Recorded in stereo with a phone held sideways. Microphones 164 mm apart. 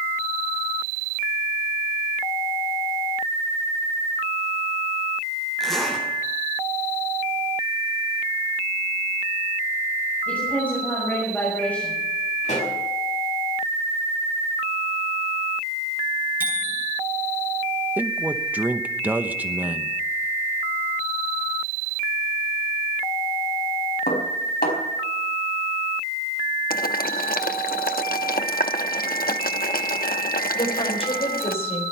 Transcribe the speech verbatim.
It depends upon rate of vibration. Think what drink does to men. The friendship existing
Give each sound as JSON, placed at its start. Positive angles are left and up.
{"t": 5.6, "sound": "a zipper", "side_deg": 0, "distance_m": 7.5}
{"t": 10.3, "sound": "a woman speaking", "side_deg": 10, "distance_m": 6.0}
{"t": 12.4, "sound": "a pop", "side_deg": 50, "distance_m": 5.0}
{"t": 16.4, "sound": "a bicycle bell", "side_deg": -10, "distance_m": 9.5}
{"t": 18.0, "sound": "a man speaking", "side_deg": -10, "distance_m": 0.9}
{"t": 24.1, "sound": "dishes clattering", "side_deg": 70, "distance_m": 4.5}
{"t": 26.7, "sound": "boiling", "side_deg": 65, "distance_m": 0.8}
{"t": 30.6, "sound": "a woman speaking", "side_deg": 40, "distance_m": 4.0}